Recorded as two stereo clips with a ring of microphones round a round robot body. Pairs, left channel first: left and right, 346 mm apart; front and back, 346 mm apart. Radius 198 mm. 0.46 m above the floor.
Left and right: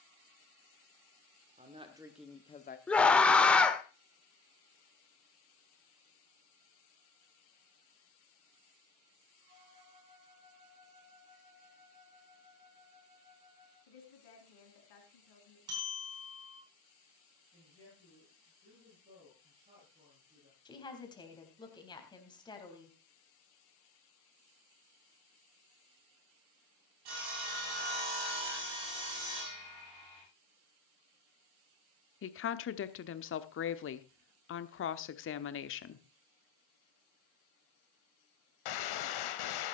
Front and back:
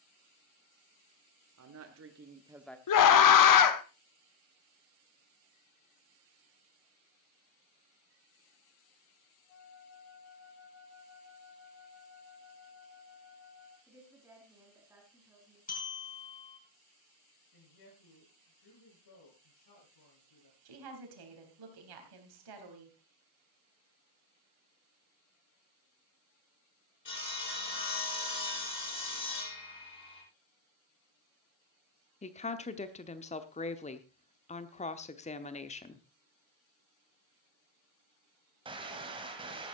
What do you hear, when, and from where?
1.6 s a woman speaking: 155° right, 1.9 m; by 2.8 s 75° left, 1.2 m
2.9 s a scream: 5° left, 1.2 m
9.5 s a flute: 20° right, 7.5 m
13.9 s a woman speaking: 95° left, 4.5 m
15.7 s a bell: 65° right, 5 m
17.5 s a woman speaking: 20° right, 8 m
20.6 s a woman speaking: 165° left, 4 m
27.1 s sawing: 55° right, 6.5 m
32.2 s a woman speaking: 60° left, 1.0 m
38.6 s a gunshot: 105° left, 1.5 m